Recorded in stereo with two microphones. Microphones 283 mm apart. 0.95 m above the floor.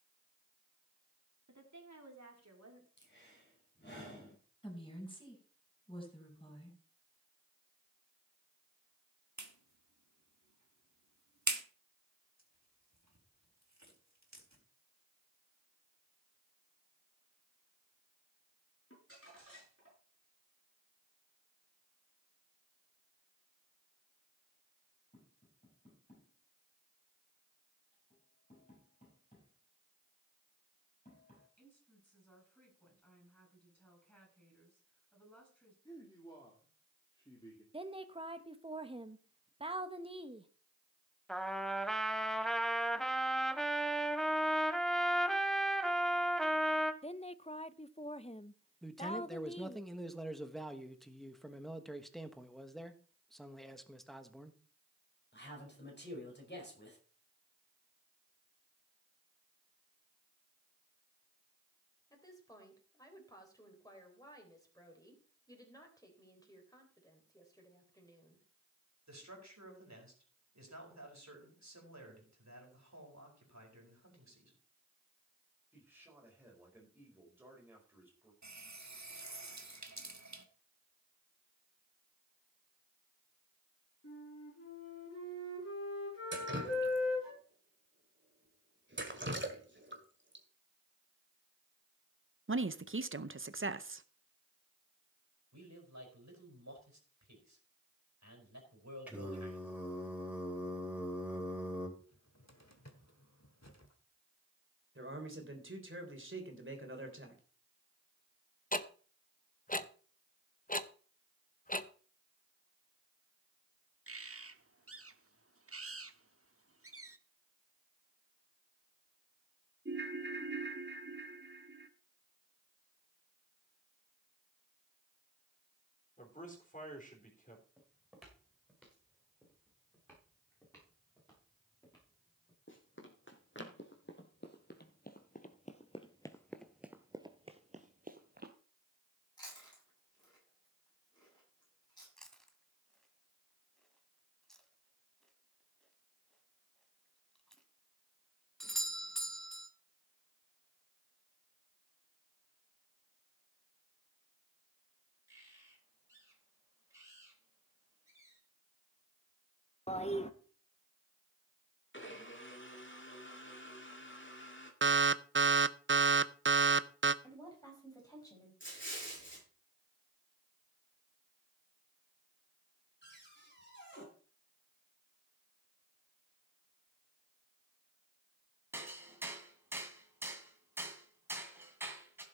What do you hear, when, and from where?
1.5 s a woman speaking: 75° right (ahead or behind), 2.5 m; by 2.9 s 65° right (ahead or behind), 3.5 m
3.0 s breathing: 40° left (ahead or behind), 5.5 m
4.6 s a woman speaking: 20° left (ahead or behind), 4.5 m
9.4 s a clap: 80° right, 1.5 m
12.4 s tearing paper: 75° right (ahead or behind), 4.5 m
18.9 s crumpling: 50° left (ahead or behind), 7 m
25.1 s tapping: 30° left (ahead or behind), 7.5 m
31.6 s a woman speaking: 5° left (ahead or behind), 8 m
35.9 s a man speaking: 15° left (ahead or behind), 2.5 m
37.7 s a woman speaking: 20° right (ahead or behind), 1.1 m
41.3 s a trumpet: centre (ahead or behind), 0.8 m
47.0 s a woman speaking: 20° left (ahead or behind), 0.5 m
48.8 s a man speaking: centre (ahead or behind), 1.3 m
55.3 s a man speaking: 40° left (ahead or behind), 5.5 m
62.1 s a woman speaking: 15° left (ahead or behind), 3 m
69.1 s a man speaking: 75° right (ahead or behind), 5 m
75.7 s a man speaking: 5° right (ahead or behind), 5 m
78.4 s a running tap: 75° right (ahead or behind), 1.3 m
84.0 s a flute: 50° left (ahead or behind), 7.5 m
86.3 s dripping: 40° right (ahead or behind), 1.9 m
92.5 s a woman speaking: 45° right (ahead or behind), 0.7 m
95.5 s a man speaking: 70° right (ahead or behind), 5 m
99.1 s singing: 5° right (ahead or behind), 4 m
102.0 s a cupboard door: 65° left (ahead or behind), 1.5 m
105.0 s a man speaking: 45° right (ahead or behind), 3 m
108.7 s ticking: 30° left (ahead or behind), 0.7 m
114.1 s a bird: 50° right (ahead or behind), 0.9 m
119.8 s a ringtone: 40° right (ahead or behind), 1.5 m
126.2 s a man speaking: 30° left (ahead or behind), 3.5 m
127.8 s footsteps: centre (ahead or behind), 6 m; by 132.6 s 15° left (ahead or behind), 9 m
132.7 s running footsteps: 45° left (ahead or behind), 2.5 m; by 138.5 s 35° right (ahead or behind), 1.4 m
139.4 s chewing: 15° left (ahead or behind), 8 m
142.2 s chewing: centre (ahead or behind), 1.7 m
148.6 s a doorbell: centre (ahead or behind), 1.3 m
155.3 s a bird: 10° right (ahead or behind), 4.5 m
159.9 s a toilet flushing: 25° left (ahead or behind), 0.9 m
161.9 s a blender: 40° left (ahead or behind), 2.0 m
164.8 s an alarm: 45° right (ahead or behind), 0.6 m
167.2 s a woman speaking: 15° left (ahead or behind), 5.5 m
168.6 s an explosion: 40° left (ahead or behind), 9.5 m
173.0 s a cupboard door: 40° left (ahead or behind), 4.5 m
178.7 s hammering: 10° right (ahead or behind), 2.5 m